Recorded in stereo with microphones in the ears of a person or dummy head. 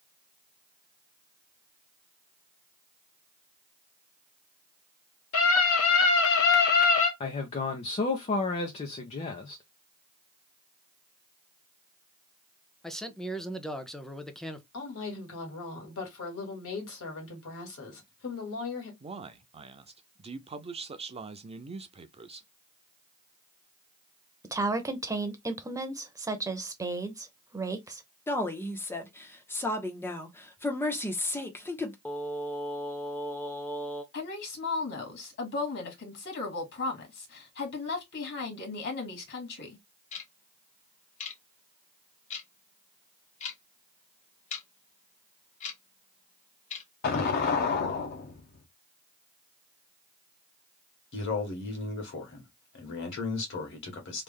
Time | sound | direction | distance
5.3 | a scream | 75° left (ahead or behind) | 1.6 m
7.2 | a man speaking | 30° left (ahead or behind) | 0.7 m
12.8 | a man speaking | centre (ahead or behind) | 0.5 m
14.7 | a woman speaking | 70° left (ahead or behind) | 1.9 m
19.0 | a man speaking | 30° right (ahead or behind) | 0.5 m
24.4 | a woman speaking | 15° right (ahead or behind) | 0.6 m
28.3 | a woman speaking | 10° left (ahead or behind) | 1.0 m
32.0 | singing | 10° left (ahead or behind) | 0.5 m
34.1 | a woman speaking | 65° left (ahead or behind) | 2 m
40.1 | ticking | 40° left (ahead or behind) | 0.8 m
47.0 | an explosion | 60° left (ahead or behind) | 0.8 m
51.1 | a man speaking | 65° left (ahead or behind) | 1.5 m